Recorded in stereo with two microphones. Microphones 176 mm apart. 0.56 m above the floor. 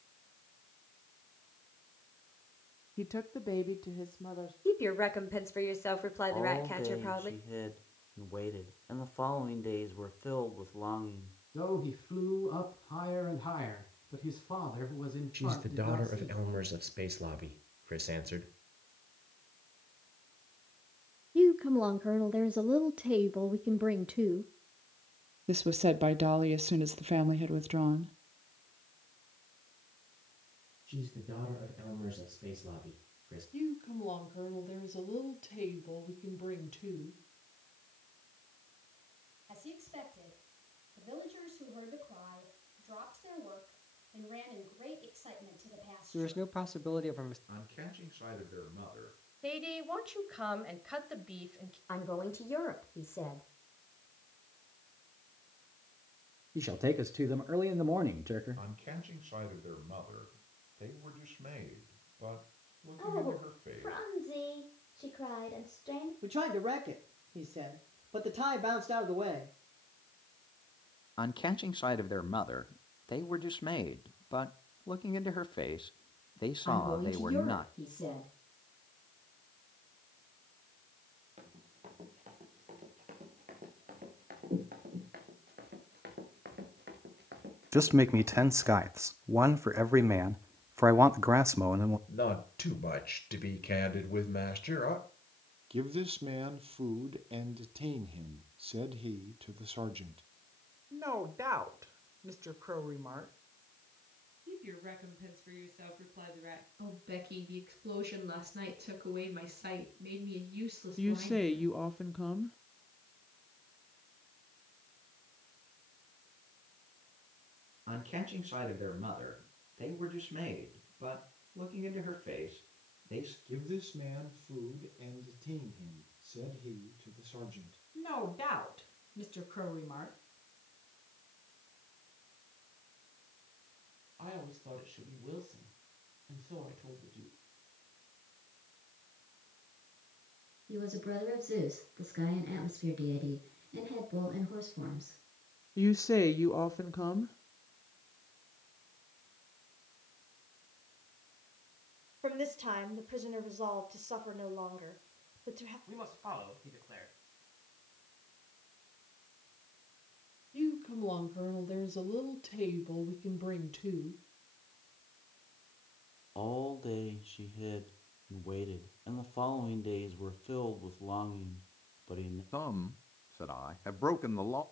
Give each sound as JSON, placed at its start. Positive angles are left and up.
{"t": 3.0, "sound": "a woman speaking", "side_deg": 15, "distance_m": 0.6}
{"t": 4.7, "sound": "a woman speaking", "side_deg": 15, "distance_m": 1.7}
{"t": 6.3, "sound": "a man speaking", "side_deg": 15, "distance_m": 1.5}
{"t": 11.5, "sound": "a man speaking", "side_deg": 25, "distance_m": 4.5}
{"t": 15.3, "sound": "a man speaking", "side_deg": -65, "distance_m": 1.6}
{"t": 21.4, "sound": "a woman speaking", "side_deg": -5, "distance_m": 0.7}
{"t": 25.5, "sound": "a woman speaking", "side_deg": -35, "distance_m": 0.8}
{"t": 30.9, "sound": "a man speaking", "side_deg": -25, "distance_m": 6.5}
{"t": 33.5, "sound": "a woman speaking", "side_deg": 45, "distance_m": 3.0}
{"t": 39.5, "sound": "a woman speaking", "side_deg": -40, "distance_m": 4.0}
{"t": 46.1, "sound": "a man speaking", "side_deg": 0, "distance_m": 0.7}
{"t": 47.5, "sound": "a man speaking", "side_deg": -65, "distance_m": 5.5}
{"t": 49.4, "sound": "a woman speaking", "side_deg": -5, "distance_m": 2.5}
{"t": 51.9, "sound": "a woman speaking", "side_deg": 15, "distance_m": 1.7}
{"t": 56.5, "sound": "a man speaking", "side_deg": -15, "distance_m": 1.0}
{"t": 58.6, "sound": "a man speaking", "side_deg": -45, "distance_m": 2.5}
{"t": 63.0, "sound": "a woman speaking", "side_deg": 25, "distance_m": 3.0}
{"t": 66.2, "sound": "a man speaking", "side_deg": -35, "distance_m": 1.7}
{"t": 71.2, "sound": "a man speaking", "side_deg": 25, "distance_m": 0.7}
{"t": 76.7, "sound": "a woman speaking", "side_deg": 25, "distance_m": 7.0}
{"t": 81.4, "sound": "running footsteps", "side_deg": -40, "distance_m": 5.5}
{"t": 87.7, "sound": "a man speaking", "side_deg": -15, "distance_m": 0.6}
{"t": 92.1, "sound": "a man speaking", "side_deg": 65, "distance_m": 2.5}
{"t": 95.7, "sound": "a man speaking", "side_deg": -35, "distance_m": 1.1}
{"t": 100.9, "sound": "a woman speaking", "side_deg": -15, "distance_m": 1.9}
{"t": 104.5, "sound": "a woman speaking", "side_deg": -55, "distance_m": 5.0}
{"t": 106.8, "sound": "a woman speaking", "side_deg": -70, "distance_m": 5.5}
{"t": 111.0, "sound": "a woman speaking", "side_deg": 0, "distance_m": 0.7}
{"t": 117.9, "sound": "a man speaking", "side_deg": -45, "distance_m": 6.5}
{"t": 123.5, "sound": "a man speaking", "side_deg": -30, "distance_m": 9.0}
{"t": 128.0, "sound": "a woman speaking", "side_deg": 30, "distance_m": 5.0}
{"t": 134.2, "sound": "a woman speaking", "side_deg": -45, "distance_m": 4.5}
{"t": 140.7, "sound": "a woman speaking", "side_deg": -85, "distance_m": 6.5}
{"t": 145.8, "sound": "a woman speaking", "side_deg": 20, "distance_m": 1.0}
{"t": 152.2, "sound": "a woman speaking", "side_deg": -40, "distance_m": 2.0}
{"t": 155.9, "sound": "a man speaking", "side_deg": -20, "distance_m": 5.0}
{"t": 160.5, "sound": "a woman speaking", "side_deg": 40, "distance_m": 2.5}
{"t": 166.3, "sound": "a man speaking", "side_deg": 35, "distance_m": 1.7}
{"t": 172.5, "sound": "a man speaking", "side_deg": 15, "distance_m": 0.7}